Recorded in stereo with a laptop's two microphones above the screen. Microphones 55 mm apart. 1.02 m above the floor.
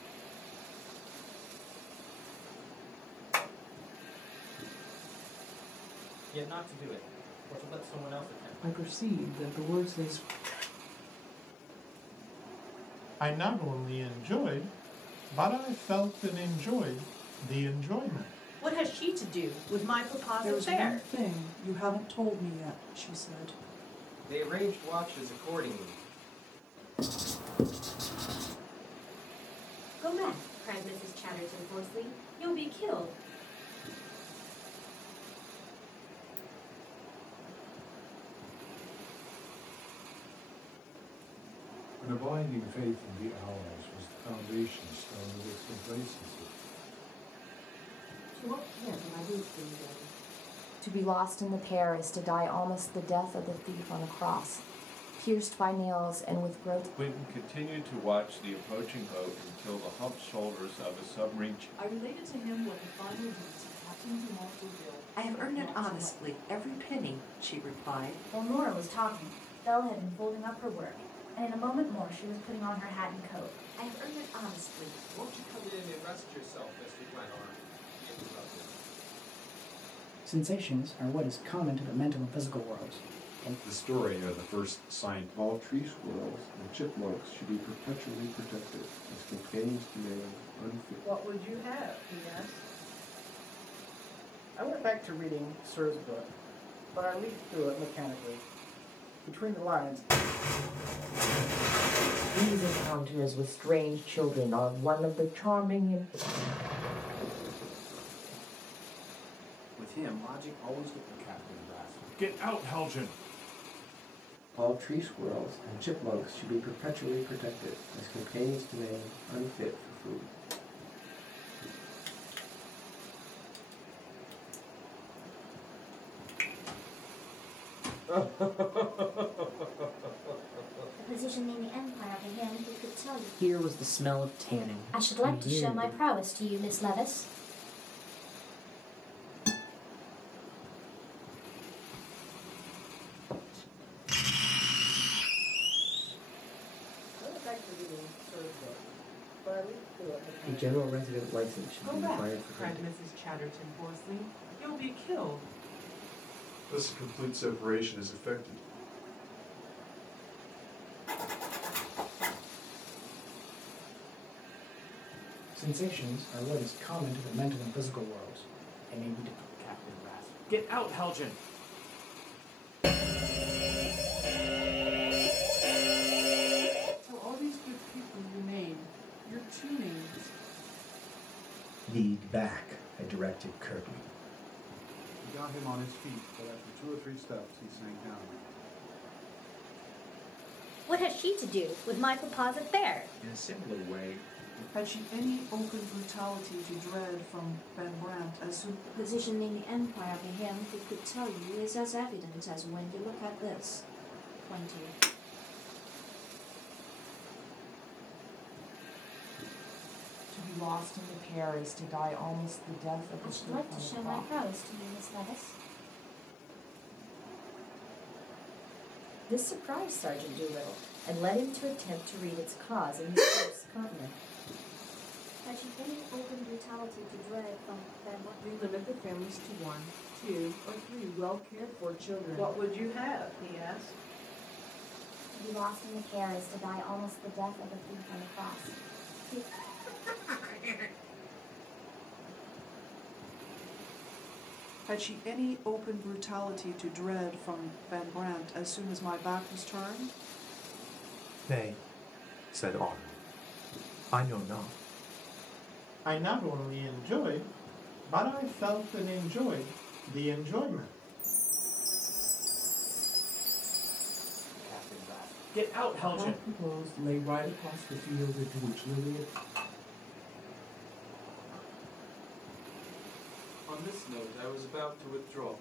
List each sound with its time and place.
3.3 s tapping: 75° right (ahead or behind), 1.2 m
6.3 s a man speaking: 30° right (ahead or behind), 1.1 m
8.6 s a woman speaking: 45° right (ahead or behind), 1.3 m
10.3 s a camera shutter: 30° left (ahead or behind), 0.8 m
13.2 s a man speaking: 10° right (ahead or behind), 0.7 m
18.6 s a woman speaking: centre (ahead or behind), 0.7 m
20.4 s a woman speaking: 5° right (ahead or behind), 0.8 m
24.3 s a man speaking: 50° right (ahead or behind), 1.4 m
27.0 s writing: centre (ahead or behind), 0.5 m
30.0 s a woman speaking: 30° left (ahead or behind), 1.1 m
36.4 s a ringtone: 20° right (ahead or behind), 0.7 m
42.0 s a man speaking: 60° right (ahead or behind), 1.3 m
48.3 s a woman speaking: 50° left (ahead or behind), 1.3 m
50.8 s a woman speaking: 55° left (ahead or behind), 0.5 m
57.0 s a man speaking: 5° left (ahead or behind), 0.9 m
61.8 s a woman speaking: 55° left (ahead or behind), 0.9 m
65.2 s a woman speaking: 45° left (ahead or behind), 0.7 m
68.3 s a woman speaking: 40° left (ahead or behind), 1.2 m
73.8 s a woman speaking: 65° right (ahead or behind), 1.1 m
75.1 s a man speaking: 45° left (ahead or behind), 1.2 m
80.3 s a man speaking: 10° right (ahead or behind), 0.9 m
83.6 s a man speaking: 75° left (ahead or behind), 0.7 m
85.4 s a man speaking: 40° left (ahead or behind), 1.5 m
91.0 s a woman speaking: 55° right (ahead or behind), 1.3 m
94.6 s a man speaking: 55° right (ahead or behind), 0.9 m
100.1 s tearing paper: 50° left (ahead or behind), 1.3 m
102.3 s a woman speaking: 25° right (ahead or behind), 0.7 m
106.1 s an explosion: 20° right (ahead or behind), 0.6 m
109.8 s a man speaking: 40° right (ahead or behind), 0.9 m
111.1 s a man speaking: 5° left (ahead or behind), 0.9 m
114.6 s a man speaking: 65° right (ahead or behind), 1.3 m
120.5 s a drawer: 70° left (ahead or behind), 0.5 m
122.1 s crushing: 55° left (ahead or behind), 0.7 m
126.7 s an alarm clock: 45° left (ahead or behind), 0.8 m
128.1 s laughter: 35° right (ahead or behind), 0.6 m
131.0 s a woman speaking: 40° right (ahead or behind), 1.5 m
133.4 s a man speaking: 20° right (ahead or behind), 0.9 m
134.9 s a woman speaking: 25° left (ahead or behind), 0.9 m
139.5 s a guitar: 45° left (ahead or behind), 1.2 m
141.9 s writing: 10° right (ahead or behind), 0.8 m
147.2 s a man speaking: 25° left (ahead or behind), 0.9 m
150.5 s a man speaking: 20° right (ahead or behind), 0.6 m
151.8 s a woman speaking: 35° right (ahead or behind), 1.3 m
156.7 s a man speaking: 35° right (ahead or behind), 1.3 m
161.1 s a zipper: 30° left (ahead or behind), 0.9 m
165.6 s a man speaking: 25° right (ahead or behind), 0.9 m
169.5 s a man speaking: 70° left (ahead or behind), 0.5 m
172.8 s a fire alarm: 30° right (ahead or behind), 1.2 m
177.0 s a woman speaking: 60° right (ahead or behind), 1.4 m
181.9 s a man speaking: 5° left (ahead or behind), 0.7 m
185.2 s a man speaking: 70° right (ahead or behind), 0.6 m
190.9 s a woman speaking: 30° left (ahead or behind), 0.6 m
193.2 s a man speaking: 25° left (ahead or behind), 0.6 m
194.7 s a woman speaking: 55° left (ahead or behind), 0.7 m
198.8 s a woman speaking: 80° left, 1.0 m
205.0 s breaking glass: 20° left (ahead or behind), 0.9 m
210.3 s a woman speaking: 10° left (ahead or behind), 0.8 m
213.2 s a woman speaking: 50° right (ahead or behind), 1.0 m
219.3 s a woman speaking: 35° right (ahead or behind), 0.5 m
223.2 s a gasp: 10° right (ahead or behind), 0.7 m
225.4 s a woman speaking: 65° right (ahead or behind), 0.9 m
228.4 s a woman speaking: 10° right (ahead or behind), 0.9 m
232.4 s a woman speaking: 20° left (ahead or behind), 0.9 m
235.3 s a woman speaking: 40° right (ahead or behind), 1.1 m
239.5 s laughter: 45° left (ahead or behind), 0.6 m
244.9 s a woman speaking: 5° right (ahead or behind), 0.5 m
251.5 s a man speaking: centre (ahead or behind), 0.6 m
256.1 s a man speaking: 85° right, 0.7 m
261.2 s a chime: 60° left (ahead or behind), 0.5 m
264.6 s a man speaking: 45° left (ahead or behind), 1.3 m
266.0 s a woman speaking: 45° right (ahead or behind), 0.6 m
269.4 s dishes clattering: 85° right, 0.6 m
273.7 s a man speaking: 45° right (ahead or behind), 1.3 m